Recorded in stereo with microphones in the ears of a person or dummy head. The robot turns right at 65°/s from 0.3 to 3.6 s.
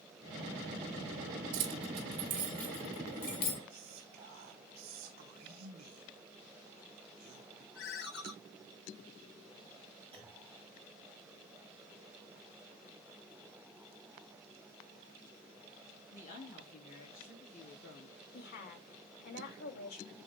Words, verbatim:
The unhealthy marriage shouldn't be revealed. He had an actual wish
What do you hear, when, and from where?
1.5 s keys jangling: 60° right (ahead or behind), 2.5 m; by 3.6 s 65° left (ahead or behind), 2.5 m
3.7 s whispering: 50° right (ahead or behind), 1.0 m
7.8 s a ringtone: 70° left (ahead or behind), 4.5 m
10.1 s a clunk: 5° left (ahead or behind), 5.5 m
16.1 s a woman speaking: 50° left (ahead or behind), 3.5 m
18.3 s a woman speaking: 55° left (ahead or behind), 2.5 m